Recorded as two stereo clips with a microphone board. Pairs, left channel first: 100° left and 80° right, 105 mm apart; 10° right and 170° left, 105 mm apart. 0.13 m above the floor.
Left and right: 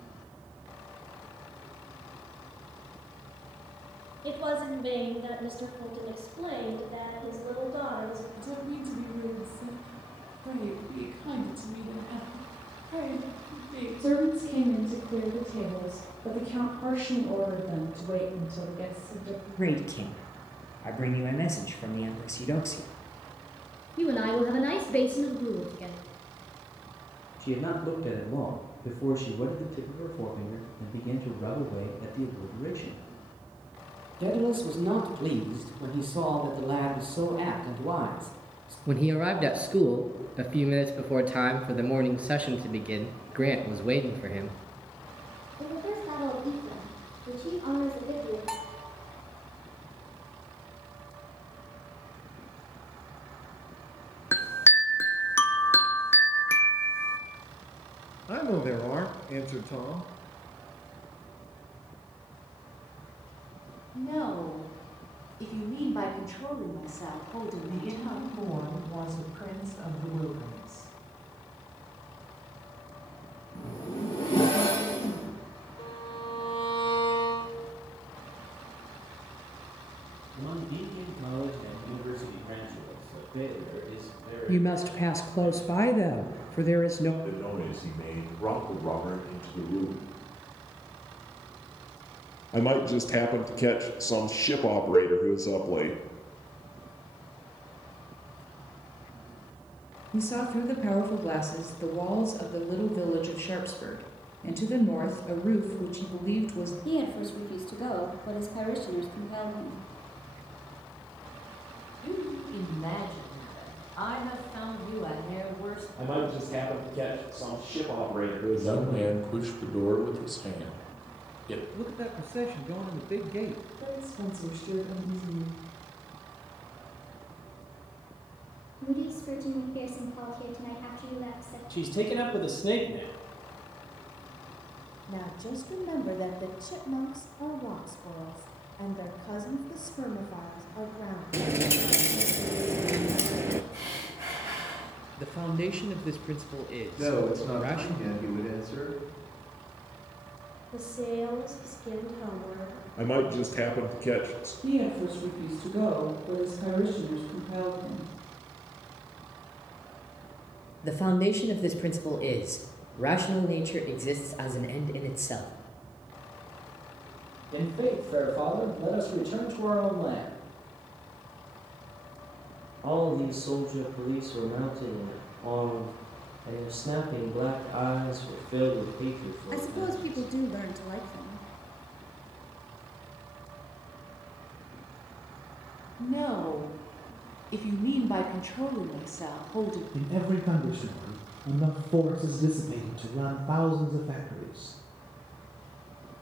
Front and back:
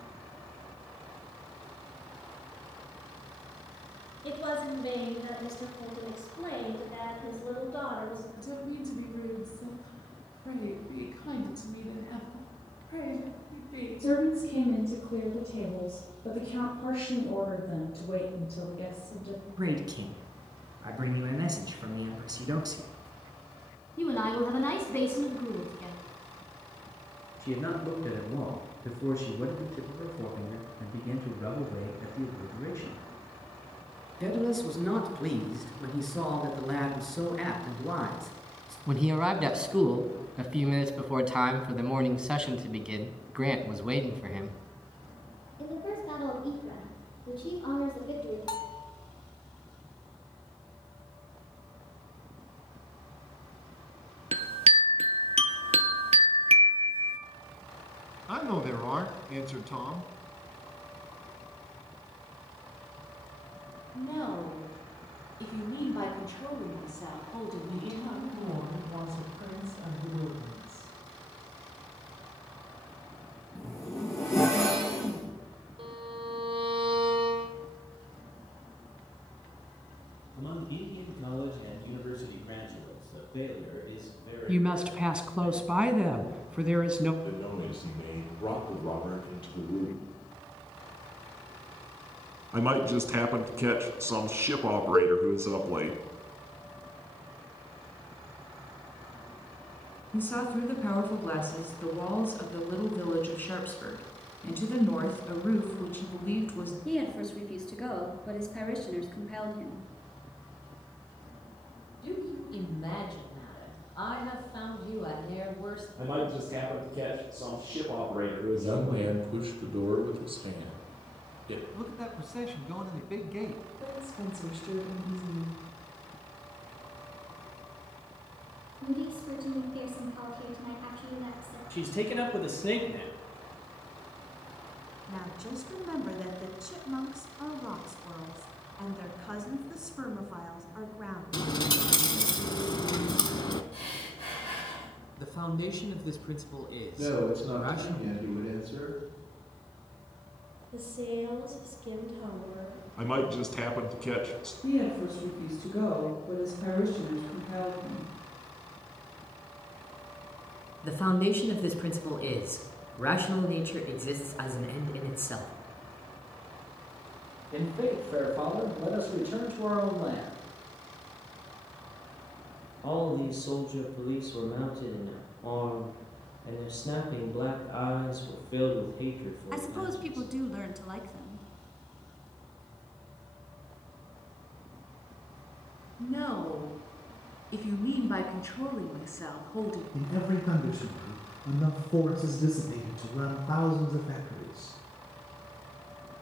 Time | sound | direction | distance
4.2 | a woman speaking | 35° right | 3 m
8.4 | a woman speaking | 55° right | 3 m
14.0 | a woman speaking | 15° right | 4 m
19.6 | a man speaking | 145° left | 1.9 m
24.0 | a woman speaking | 40° left | 1.4 m
27.4 | a man speaking | 45° left | 2.5 m
34.2 | a man speaking | 95° right | 3 m
38.9 | a man speaking | 125° right | 1.0 m
45.6 | a woman speaking | 45° right | 4.5 m
48.5 | a bell | 5° left | 0.7 m
54.3 | a chime | 165° left | 0.7 m
58.3 | a man speaking | 85° left | 1.1 m
63.9 | a woman speaking | 45° left | 4 m
67.7 | a woman speaking | 170° right | 5 m
73.5 | a zipper | 50° left | 3.5 m
75.8 | a violin | 140° left | 1.2 m
80.4 | a man speaking | 60° right | 4.5 m
84.5 | a woman speaking | 100° left | 1.2 m
87.2 | a man speaking | 30° left | 4.5 m
92.5 | a man speaking | 125° left | 1.3 m
94.9 | a cowbell | 25° right | 2.5 m
100.1 | a woman speaking | 50° left | 2.0 m
106.8 | a woman speaking | 75° left | 3 m
112.0 | a woman speaking | 35° left | 6 m
116.0 | a man speaking | 135° right | 3 m
118.5 | a man speaking | 170° right | 2.5 m
121.7 | a man speaking | 110° right | 1.3 m
123.8 | a woman speaking | 100° right | 6 m
128.8 | a woman speaking | 155° left | 2 m
131.7 | a man speaking | 55° left | 3 m
135.1 | a woman speaking | 90° left | 1.9 m
141.3 | a dropped coin | 30° right | 0.7 m
143.7 | breathing | 25° right | 6.5 m
145.2 | a man speaking | 5° right | 1.3 m
147.0 | a man speaking | 165° right | 5 m
150.7 | a woman speaking | 160° right | 3.5 m
153.0 | a man speaking | 70° left | 1.3 m
154.6 | a woman speaking | 60° right | 3 m
160.8 | a man speaking | 50° left | 1.7 m
167.5 | a man speaking | 120° right | 5.5 m
172.8 | a man speaking | 60° right | 4 m
179.5 | a woman speaking | 85° left | 1.6 m
186.0 | a woman speaking | 45° left | 2 m
189.9 | a man speaking | 55° right | 1.8 m